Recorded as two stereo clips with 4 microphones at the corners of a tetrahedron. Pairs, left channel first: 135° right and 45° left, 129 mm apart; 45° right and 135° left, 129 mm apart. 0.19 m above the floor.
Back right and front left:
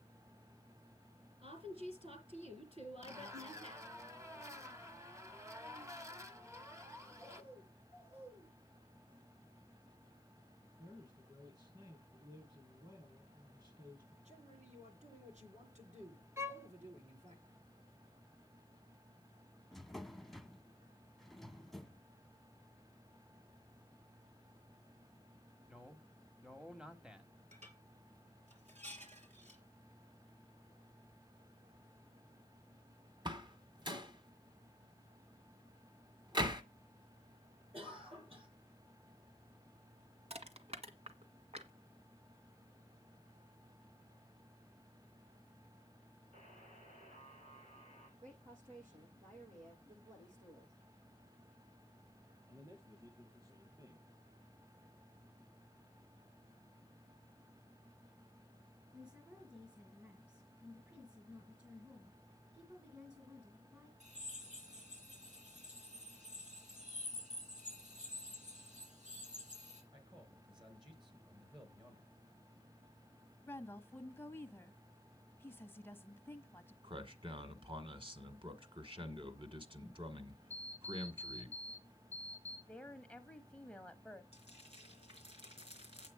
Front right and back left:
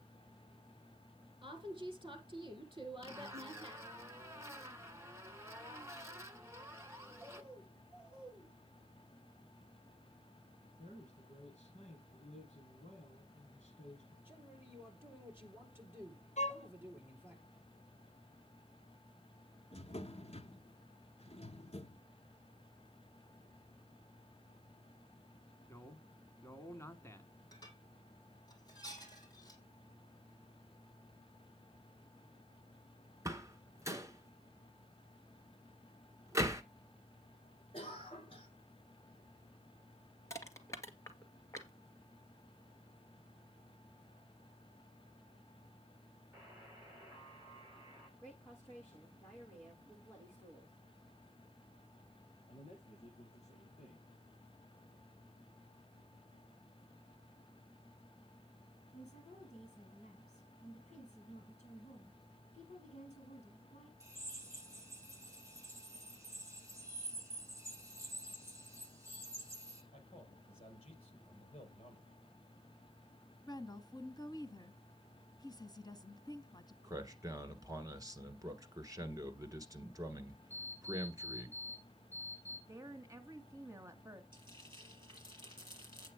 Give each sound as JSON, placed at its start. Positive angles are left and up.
{"t": 1.4, "sound": "a woman speaking", "azimuth_deg": 85, "distance_m": 4.5}
{"t": 3.0, "sound": "a zipper", "azimuth_deg": 90, "distance_m": 1.7}
{"t": 7.2, "sound": "a bird", "azimuth_deg": 80, "distance_m": 6.0}
{"t": 10.8, "sound": "a man speaking", "azimuth_deg": -10, "distance_m": 5.5}
{"t": 14.2, "sound": "a man speaking", "azimuth_deg": 65, "distance_m": 4.0}
{"t": 16.4, "sound": "a violin", "azimuth_deg": -25, "distance_m": 1.0}
{"t": 19.7, "sound": "a drawer", "azimuth_deg": -45, "distance_m": 0.7}
{"t": 25.7, "sound": "a man speaking", "azimuth_deg": -30, "distance_m": 1.2}
{"t": 27.5, "sound": "dishes clattering", "azimuth_deg": 15, "distance_m": 3.5}
{"t": 33.2, "sound": "a door slam", "azimuth_deg": 80, "distance_m": 1.5}
{"t": 37.7, "sound": "a cough", "azimuth_deg": 0, "distance_m": 5.5}
{"t": 40.3, "sound": "crushing", "azimuth_deg": 20, "distance_m": 1.7}
{"t": 46.3, "sound": "a buzzer", "azimuth_deg": 65, "distance_m": 6.0}
{"t": 48.2, "sound": "a woman speaking", "azimuth_deg": 30, "distance_m": 9.0}
{"t": 52.5, "sound": "a man speaking", "azimuth_deg": -15, "distance_m": 6.5}
{"t": 58.9, "sound": "a woman speaking", "azimuth_deg": -15, "distance_m": 4.0}
{"t": 64.0, "sound": "a drill", "azimuth_deg": 70, "distance_m": 6.0}
{"t": 69.9, "sound": "a man speaking", "azimuth_deg": -5, "distance_m": 4.5}
{"t": 73.5, "sound": "a woman speaking", "azimuth_deg": -70, "distance_m": 1.3}
{"t": 76.8, "sound": "a man speaking", "azimuth_deg": 80, "distance_m": 1.8}
{"t": 80.5, "sound": "an alarm clock", "azimuth_deg": -15, "distance_m": 5.5}
{"t": 82.7, "sound": "a woman speaking", "azimuth_deg": 155, "distance_m": 1.3}
{"t": 84.3, "sound": "frying", "azimuth_deg": 85, "distance_m": 4.0}